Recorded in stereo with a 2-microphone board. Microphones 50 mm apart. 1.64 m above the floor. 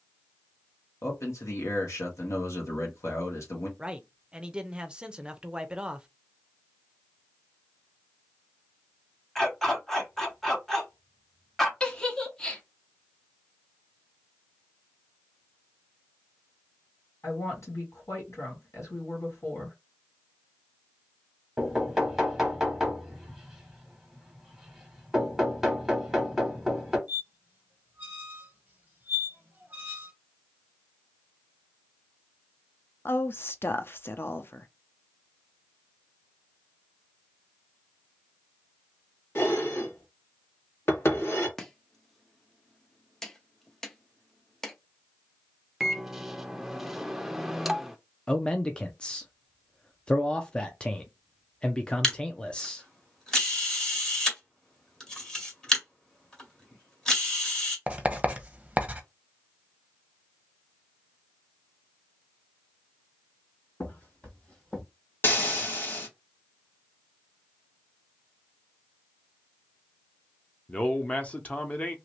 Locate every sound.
1.0 s a man speaking: 70° left (ahead or behind), 1.6 m
3.8 s a man speaking: 20° right (ahead or behind), 0.6 m
9.3 s a dog barking: 5° left (ahead or behind), 1.3 m
11.8 s a giggle: 15° left (ahead or behind), 1.1 m
17.2 s a woman speaking: 75° left (ahead or behind), 2 m
21.6 s knocking: 5° right (ahead or behind), 1.4 m
27.1 s a squeak: 35° right (ahead or behind), 1.4 m
33.0 s a woman speaking: 45° left (ahead or behind), 0.5 m
39.4 s dishes clattering: 55° left (ahead or behind), 1.8 m
41.6 s chopping: 10° left (ahead or behind), 0.7 m
45.8 s a microwave: 5° right (ahead or behind), 0.5 m
48.3 s a man speaking: 20° left (ahead or behind), 0.5 m
52.0 s a camera shutter: 15° left (ahead or behind), 1.8 m
57.9 s writing: 25° right (ahead or behind), 0.8 m
63.8 s footsteps: 35° left (ahead or behind), 3 m; by 64.8 s 5° left (ahead or behind), 2.0 m
65.2 s frying: 45° left (ahead or behind), 1.6 m
70.7 s a man speaking: 25° left (ahead or behind), 0.8 m